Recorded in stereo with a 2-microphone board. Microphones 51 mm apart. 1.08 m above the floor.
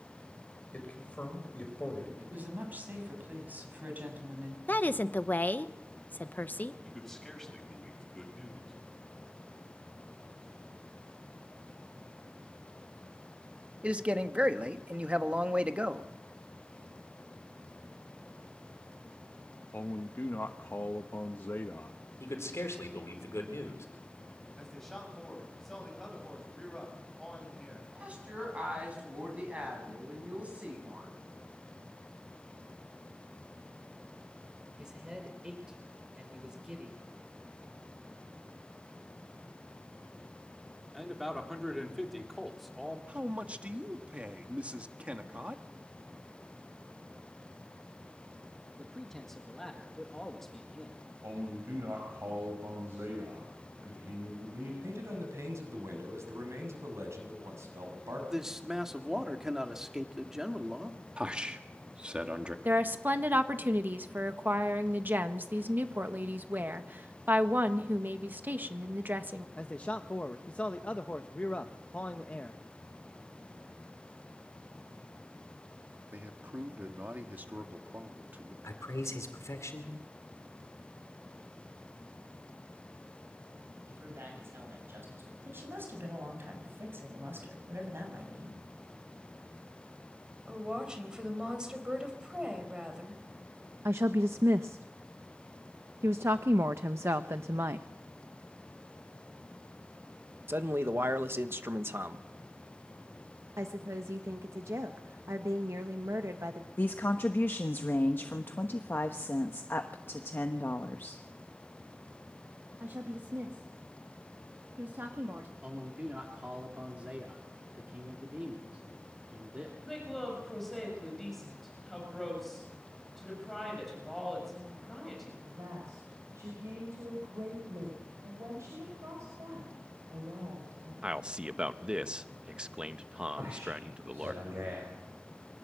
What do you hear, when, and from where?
0.7 s a man speaking: 30° left (ahead or behind), 6 m
2.2 s a woman speaking: 35° right (ahead or behind), 6 m
4.7 s a woman speaking: 40° left (ahead or behind), 1.0 m
6.8 s a man speaking: 5° left (ahead or behind), 6 m
13.8 s a man speaking: 25° right (ahead or behind), 1.2 m
19.7 s a man speaking: 45° left (ahead or behind), 1.1 m
22.2 s a man speaking: 70° left (ahead or behind), 4.5 m
24.6 s a man speaking: 5° left (ahead or behind), 8.5 m
27.9 s a woman speaking: 25° right (ahead or behind), 10 m
34.8 s a man speaking: 15° right (ahead or behind), 4 m
40.9 s a man speaking: centre (ahead or behind), 3 m
43.1 s a man speaking: 25° right (ahead or behind), 1.4 m
48.8 s a man speaking: 10° left (ahead or behind), 1.9 m
51.2 s a man speaking: 55° right (ahead or behind), 5 m
54.8 s a man speaking: 70° right (ahead or behind), 6.5 m
58.3 s a man speaking: 10° right (ahead or behind), 1.9 m
61.2 s a man speaking: 20° right (ahead or behind), 2 m
62.6 s a woman speaking: 40° right (ahead or behind), 1.5 m
69.6 s a man speaking: 30° left (ahead or behind), 0.8 m
76.1 s a man speaking: 35° right (ahead or behind), 1.7 m
78.6 s a man speaking: 85° left, 2.5 m
83.9 s a man speaking: 55° right (ahead or behind), 7 m
85.5 s a woman speaking: 50° right (ahead or behind), 7.5 m
90.5 s a woman speaking: 15° right (ahead or behind), 4.5 m
93.8 s a woman speaking: 60° right (ahead or behind), 0.7 m
100.5 s a man speaking: 50° right (ahead or behind), 1.4 m
103.6 s a woman speaking: 70° right (ahead or behind), 1.3 m
106.8 s a woman speaking: 45° left (ahead or behind), 1.1 m
112.8 s a woman speaking: 45° right (ahead or behind), 2.0 m
115.6 s a man speaking: 25° right (ahead or behind), 3 m
119.8 s a woman speaking: 5° left (ahead or behind), 7 m
125.4 s a woman speaking: 75° right (ahead or behind), 5.5 m
131.0 s a man speaking: 20° right (ahead or behind), 0.9 m
133.3 s a man speaking: 55° right (ahead or behind), 6.5 m